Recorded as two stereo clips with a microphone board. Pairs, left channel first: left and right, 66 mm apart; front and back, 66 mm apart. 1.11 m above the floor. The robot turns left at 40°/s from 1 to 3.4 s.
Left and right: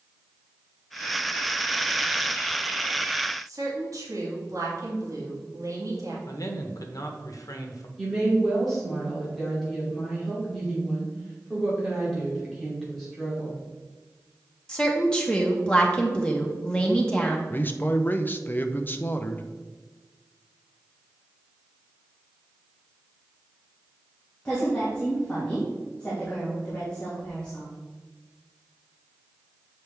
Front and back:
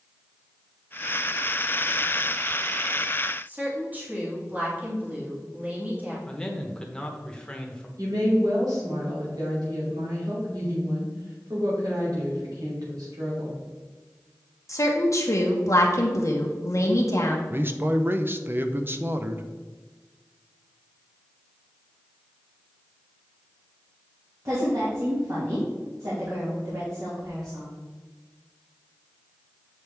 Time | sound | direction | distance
3.5 | a woman speaking | 115° right | 1.9 m
6.3 | a man speaking | 75° left | 1.0 m
8.0 | a woman speaking | 175° left | 2.5 m
14.7 | a woman speaking | 15° left | 0.9 m
17.5 | a man speaking | 135° left | 0.5 m
24.4 | a woman speaking | 160° left | 1.7 m